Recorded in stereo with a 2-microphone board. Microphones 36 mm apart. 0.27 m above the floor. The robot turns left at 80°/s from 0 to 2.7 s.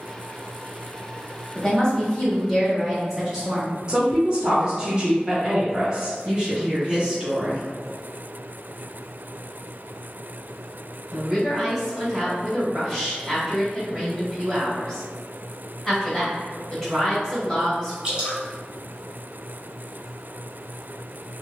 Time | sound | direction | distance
1.6 | a woman speaking | 25° left (ahead or behind) | 1.7 m
3.9 | a woman speaking | 30° right (ahead or behind) | 1.3 m
6.2 | a woman speaking | 30° right (ahead or behind) | 1.9 m
11.1 | a woman speaking | 15° left (ahead or behind) | 1.5 m
18.0 | dripping | 25° right (ahead or behind) | 1.8 m